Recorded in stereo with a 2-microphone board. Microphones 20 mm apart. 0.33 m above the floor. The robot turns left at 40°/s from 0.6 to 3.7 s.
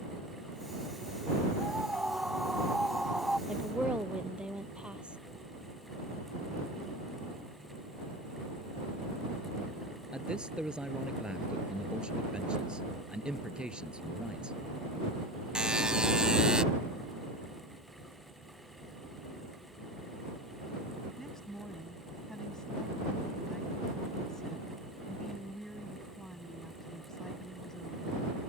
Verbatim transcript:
Like a whirlwind, they went past. At this, there was ironic laughter on the Bolshevik benches, and imprecations from the right. Next morning, having slept the night before the set, and being weary with flying after the excitement was over,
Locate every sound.
1.6 s a scream: 70° right; by 3.4 s 145° right
3.5 s a woman speaking: 80° right; by 5.2 s 70° right (ahead or behind)
10.1 s a man speaking: 55° right (ahead or behind)
15.6 s a buzzer: 45° right (ahead or behind)
21.2 s a woman speaking: 30° left (ahead or behind)